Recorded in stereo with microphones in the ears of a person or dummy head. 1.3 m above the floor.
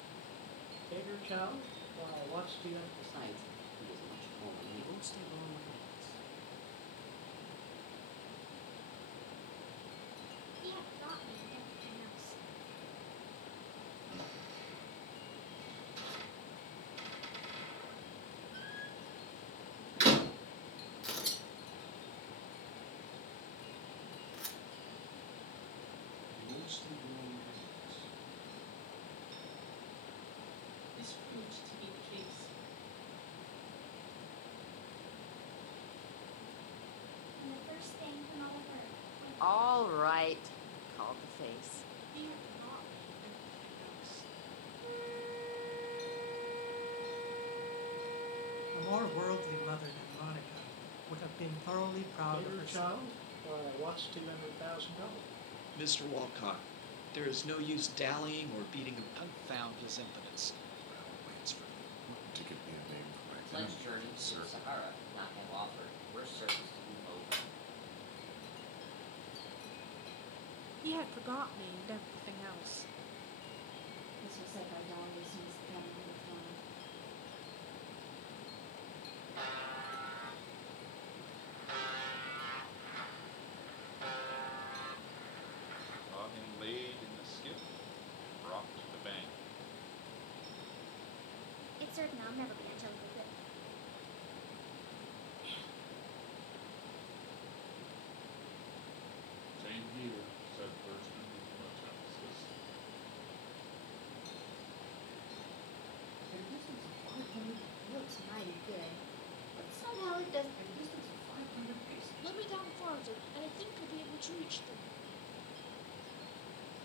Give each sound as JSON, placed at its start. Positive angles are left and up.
{"t": 0.9, "sound": "a man speaking", "side_deg": -30, "distance_m": 1.3}
{"t": 3.0, "sound": "a man speaking", "side_deg": -35, "distance_m": 3.5}
{"t": 4.7, "sound": "a man speaking", "side_deg": 60, "distance_m": 0.9}
{"t": 10.6, "sound": "a woman speaking", "side_deg": -45, "distance_m": 1.5}
{"t": 14.1, "sound": "a door slam", "side_deg": -35, "distance_m": 3.5}
{"t": 21.0, "sound": "tearing paper", "side_deg": 0, "distance_m": 2.0}
{"t": 26.3, "sound": "a man speaking", "side_deg": -30, "distance_m": 2.0}
{"t": 30.9, "sound": "a woman speaking", "side_deg": -60, "distance_m": 2.5}
{"t": 37.4, "sound": "a woman speaking", "side_deg": -75, "distance_m": 3.5}
{"t": 39.4, "sound": "a woman speaking", "side_deg": 65, "distance_m": 0.6}
{"t": 42.1, "sound": "a woman speaking", "side_deg": -45, "distance_m": 1.1}
{"t": 44.8, "sound": "a flute", "side_deg": -45, "distance_m": 0.9}
{"t": 48.7, "sound": "a man speaking", "side_deg": 55, "distance_m": 0.9}
{"t": 52.3, "sound": "a man speaking", "side_deg": -25, "distance_m": 1.9}
{"t": 55.8, "sound": "a woman speaking", "side_deg": 35, "distance_m": 1.0}
{"t": 59.1, "sound": "a man speaking", "side_deg": -70, "distance_m": 0.6}
{"t": 62.1, "sound": "a man speaking", "side_deg": -45, "distance_m": 0.7}
{"t": 63.5, "sound": "a man speaking", "side_deg": -25, "distance_m": 2.5}
{"t": 66.5, "sound": "a clap", "side_deg": -30, "distance_m": 2.0}
{"t": 70.8, "sound": "a woman speaking", "side_deg": -15, "distance_m": 0.6}
{"t": 74.2, "sound": "a woman speaking", "side_deg": -5, "distance_m": 2.0}
{"t": 79.3, "sound": "a buzzer", "side_deg": -45, "distance_m": 1.9}
{"t": 86.1, "sound": "a man speaking", "side_deg": 0, "distance_m": 1.2}
{"t": 91.8, "sound": "a woman speaking", "side_deg": -55, "distance_m": 0.6}
{"t": 95.4, "sound": "whispering", "side_deg": -30, "distance_m": 3.5}
{"t": 99.6, "sound": "a man speaking", "side_deg": -15, "distance_m": 1.9}
{"t": 106.3, "sound": "a man speaking", "side_deg": -30, "distance_m": 0.7}
{"t": 107.8, "sound": "a woman speaking", "side_deg": 15, "distance_m": 2.0}
{"t": 110.6, "sound": "a man speaking", "side_deg": -80, "distance_m": 3.0}
{"t": 112.2, "sound": "a woman speaking", "side_deg": 25, "distance_m": 0.9}